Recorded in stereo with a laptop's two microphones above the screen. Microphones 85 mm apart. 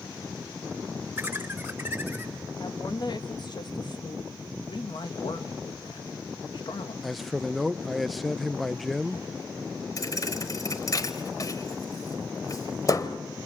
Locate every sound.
1.2 s laughter: 20° right (ahead or behind), 5 m
2.6 s a woman speaking: 60° left (ahead or behind), 1.7 m
4.7 s a man speaking: 65° left (ahead or behind), 1.7 m
7.0 s a man speaking: centre (ahead or behind), 0.5 m
10.0 s a thud: 45° left (ahead or behind), 1.1 m